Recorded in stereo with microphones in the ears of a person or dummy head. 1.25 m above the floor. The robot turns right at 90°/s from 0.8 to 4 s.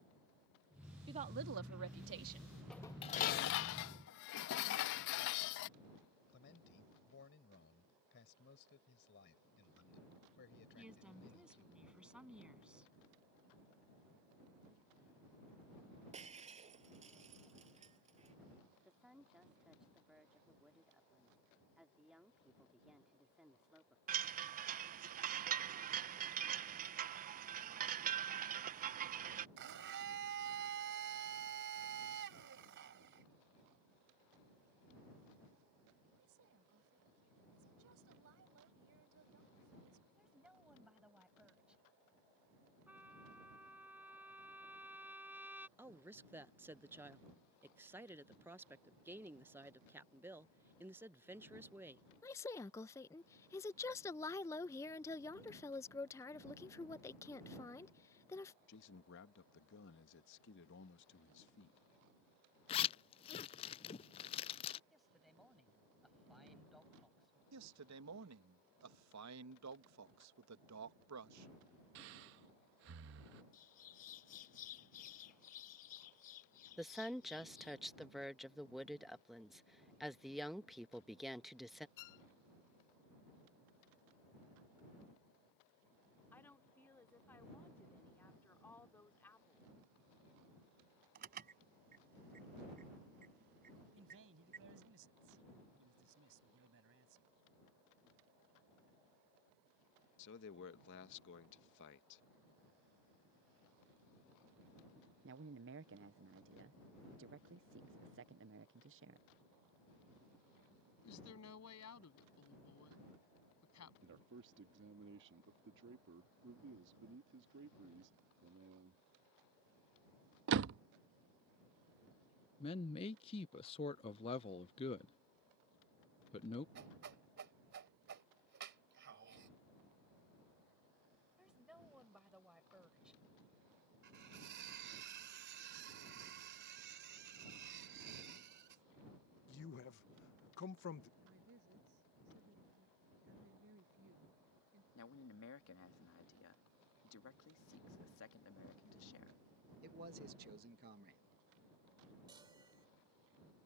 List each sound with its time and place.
1.1 s a woman speaking: 155° right; by 2.5 s 30° right
2.7 s dishes clattering: 5° left; by 5.7 s 120° left
6.3 s a man speaking: 65° left (ahead or behind)
10.8 s a woman speaking: 5° right (ahead or behind)
16.1 s breaking glass: 35° right (ahead or behind)
18.9 s a woman speaking: 5° right (ahead or behind)
24.1 s a chime: 45° right (ahead or behind)
29.6 s a blender: 60° right (ahead or behind)
36.1 s a woman speaking: 60° right (ahead or behind)
40.2 s a woman speaking: 5° right (ahead or behind)
42.9 s a trumpet: 10° right (ahead or behind)
45.8 s a woman speaking: 10° right (ahead or behind)
52.2 s a woman speaking: 20° left (ahead or behind)
58.7 s a man speaking: 60° left (ahead or behind)
62.7 s a zipper: 35° left (ahead or behind)
64.9 s a man speaking: centre (ahead or behind)
67.5 s a man speaking: 85° right
72.0 s breathing: 55° right (ahead or behind)
73.5 s a bird: 50° left (ahead or behind)
76.8 s a woman speaking: 5° left (ahead or behind)
82.0 s a violin: 60° left (ahead or behind)
86.3 s a woman speaking: 10° left (ahead or behind)
91.2 s an alarm: 45° right (ahead or behind)
94.0 s a man speaking: 65° right (ahead or behind)
100.2 s a man speaking: 65° left (ahead or behind)
105.2 s a man speaking: 55° right (ahead or behind)
111.0 s a woman speaking: 80° left
114.0 s a man speaking: 65° right (ahead or behind)
120.5 s a door slam: 60° right (ahead or behind)
122.6 s a man speaking: 35° left (ahead or behind)
126.8 s a whoosh: 55° right (ahead or behind)
131.4 s a woman speaking: 5° right (ahead or behind)
134.0 s cutlery clinking: 55° right (ahead or behind)
139.5 s a man speaking: 60° left (ahead or behind)
141.2 s a woman speaking: 60° right (ahead or behind)
144.9 s a man speaking: 65° left (ahead or behind)
149.8 s a man speaking: 45° right (ahead or behind)
152.3 s a chime: 25° right (ahead or behind)